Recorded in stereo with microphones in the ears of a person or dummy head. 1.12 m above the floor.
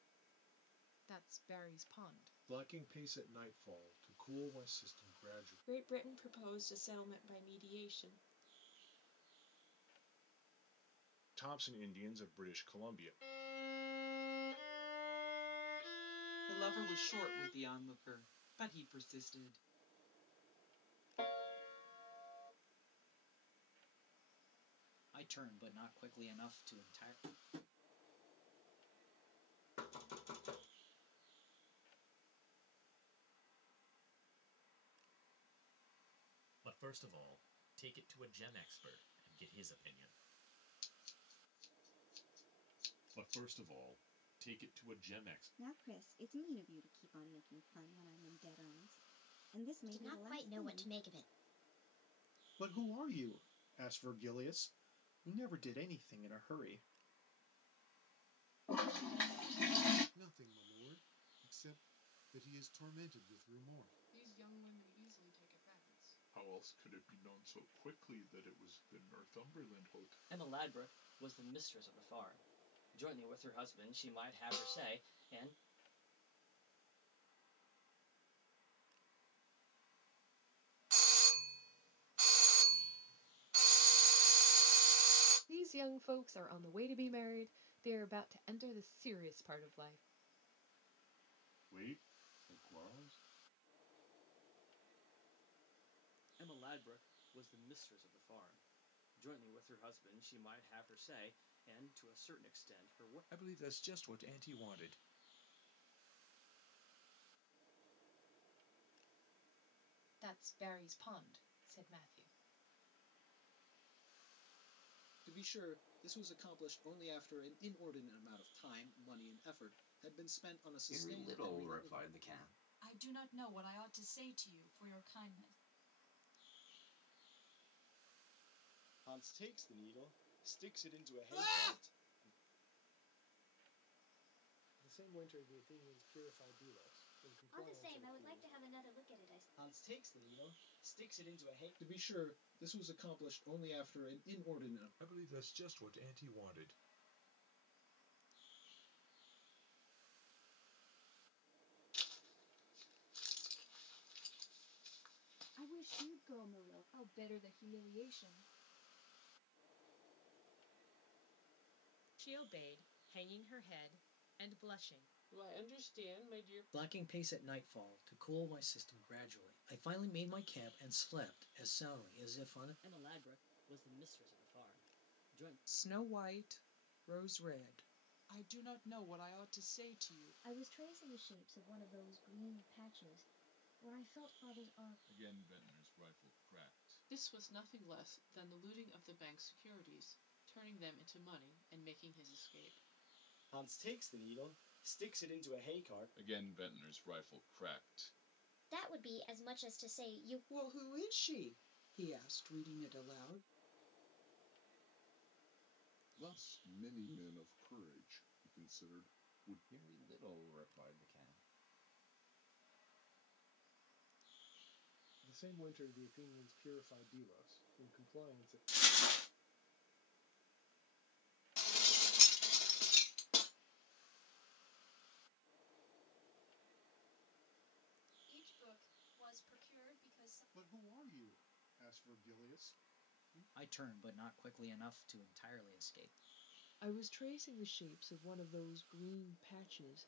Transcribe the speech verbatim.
That's Barry's Pond. Blocking pace at nightfall to cool my system gradually. Great Britain proposed a settlement by mediation. Thompson Indians of British Columbia. The lover was short with the onlooker, but he persisted. I turned, but not quickly enough to attack. But first of all, take it to a gem expert and get his opinion. But first of all, take it to a gem expert. Now, Chris, it's mean of you to keep on making fun when I'm in dead arms. And this may be the last thing. I do not quite know what to make of it. But who are you? Asked Virgilius. We never did anything in a hurry. Nothing, my lord, except that he is tormented with remorse. These young women easily take offense. How else could it be known so quickly that it was the Northumberland Hotel? Emma Ladbrokes was the mistress of the farm. Jointly with her husband, she might have her say, and... These young folks are on the way to be married. They are about to enter the serious part of life. Wait, said Quarles. Emma Ladbrokes was the mistress of the farm. Jointly with her husband, she might have her say, and to a certain extent, her work. I believe that's just what Auntie wanted. That's Barry's Pond, said Matthew. To be sure, this was accomplished only after an inordinate amount of time, money, and effort had been spent on a sustained... Very little, replied the cat. I do not know what I ought to say to you for your kindness. Hans takes the needle, sticks it into a hay cart, and... The same winter, the Athenians purified Delos. In compliance All the same, I would like to have another look at it. I... Hans takes the needle, sticks it into a hay... To be sure, this was accomplished only after an inordinate... I believe that's just what Auntie wanted. I wish you'd go, Marilla. How bitter the humiliation. She obeyed, hanging her head and blushing. Do I understand, my dear? Blacking pace at nightfall to cool my system gradually. I finally made my camp and slept as soundly as if on a... Emma Ladbrokes was the mistress of the farm. Joint... Snow White, Rose Red. I do not know what I ought to say to you. I was tracing the shapes of one of those green patches where I felt Father's arm. Again Ventnor's rifle cracked. This was nothing less than the looting of the bank's securities, turning them into money and making his escape. Hans takes the needle, sticks it into a hay cart. Again Ventnor's rifle cracked. That would be as much as to say you... Well, who is she? He asked, reading it aloud. Thus many men of courage, he considered, would... Very little, replied the cat. The same winter, the Athenians purified Delos. In compliance... Each book was procured because... But who are you? Asked Virgilius. I turned, but not quickly enough to entirely escape. I was tracing the shapes of one of those green patches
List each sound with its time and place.
1.1 s a woman speaking: 70° left (ahead or behind), 0.5 m
2.5 s a man speaking: 10° right (ahead or behind), 1.0 m
5.7 s a woman speaking: 30° left (ahead or behind), 0.9 m
11.4 s a man speaking: centre (ahead or behind), 0.7 m
13.2 s a violin: 35° left (ahead or behind), 2.0 m
16.5 s a woman speaking: 55° left (ahead or behind), 2 m
21.2 s a piano: 40° left (ahead or behind), 1.4 m
25.1 s a man speaking: 40° left (ahead or behind), 0.8 m
27.2 s tapping: 30° right (ahead or behind), 0.6 m
29.8 s knocking: 55° left (ahead or behind), 1.0 m
36.6 s a man speaking: 60° right (ahead or behind), 0.7 m
40.8 s scissors: 75° left (ahead or behind), 1.5 m
43.1 s a man speaking: 25° right (ahead or behind), 0.7 m
45.6 s a woman speaking: 5° left (ahead or behind), 1.7 m
49.9 s a woman speaking: centre (ahead or behind), 0.9 m
52.6 s a man speaking: 35° left (ahead or behind), 0.6 m
58.7 s a toilet flushing: 10° left (ahead or behind), 1.0 m
60.1 s a man speaking: 70° right (ahead or behind), 0.6 m
64.1 s a woman speaking: 55° left (ahead or behind), 1.8 m
66.3 s a man speaking: 80° left, 1.3 m
70.3 s a man speaking: 35° left (ahead or behind), 1.7 m
74.5 s a snare drum: 25° left (ahead or behind), 1.5 m
80.9 s a doorbell: 35° right (ahead or behind), 0.7 m
85.5 s a woman speaking: 15° right (ahead or behind), 0.5 m
91.7 s a man speaking: 25° left (ahead or behind), 0.9 m
96.4 s a man speaking: 10° left (ahead or behind), 0.6 m
103.3 s a man speaking: 60° left (ahead or behind), 0.6 m
110.2 s a woman speaking: 30° left (ahead or behind), 2 m
115.3 s a man speaking: 60° left (ahead or behind), 1.1 m
120.9 s a man speaking: 45° left (ahead or behind), 1.6 m
122.8 s a woman speaking: 30° left (ahead or behind), 2 m
129.1 s a man speaking: 30° left (ahead or behind), 0.6 m
131.3 s a scream: 20° left (ahead or behind), 1.3 m
134.8 s a man speaking: 25° left (ahead or behind), 0.6 m
137.5 s a woman speaking: 45° left (ahead or behind), 2 m
139.6 s a man speaking: 55° left (ahead or behind), 1.6 m
141.8 s a man speaking: 50° left (ahead or behind), 0.8 m
145.0 s a man speaking: 70° right (ahead or behind), 0.5 m
151.9 s a zipper: 10° left (ahead or behind), 0.6 m
155.6 s a woman speaking: 15° left (ahead or behind), 1.6 m
156.9 s a woman speaking: 55° left (ahead or behind), 1.0 m
162.2 s a woman speaking: 60° left (ahead or behind), 0.6 m
165.3 s a woman speaking: 40° left (ahead or behind), 1.8 m
166.7 s a man speaking: 45° left (ahead or behind), 0.6 m
172.8 s a man speaking: 35° right (ahead or behind), 0.6 m
175.7 s a woman speaking: 70° left (ahead or behind), 0.6 m
178.3 s a woman speaking: 25° left (ahead or behind), 0.7 m
180.4 s a woman speaking: 10° left (ahead or behind), 2 m
185.1 s a man speaking: 50° right (ahead or behind), 0.8 m
187.1 s a woman speaking: 45° left (ahead or behind), 1.4 m
193.5 s a man speaking: 35° left (ahead or behind), 1.1 m
196.2 s a man speaking: centre (ahead or behind), 1.0 m
198.7 s a woman speaking: centre (ahead or behind), 0.6 m
200.5 s a woman speaking: 25° left (ahead or behind), 0.8 m
206.2 s a man speaking: 5° left (ahead or behind), 1.8 m
209.7 s a man speaking: 30° right (ahead or behind), 0.5 m
215.2 s a man speaking: 45° left (ahead or behind), 0.9 m
218.7 s crumpling: 60° left (ahead or behind), 0.9 m
221.6 s dishes clattering: 40° left (ahead or behind), 1.1 m
228.3 s a woman speaking: 50° left (ahead or behind), 2.5 m
230.5 s a man speaking: 20° left (ahead or behind), 1.8 m
233.6 s a man speaking: 65° left (ahead or behind), 0.8 m
236.8 s a woman speaking: 35° left (ahead or behind), 0.7 m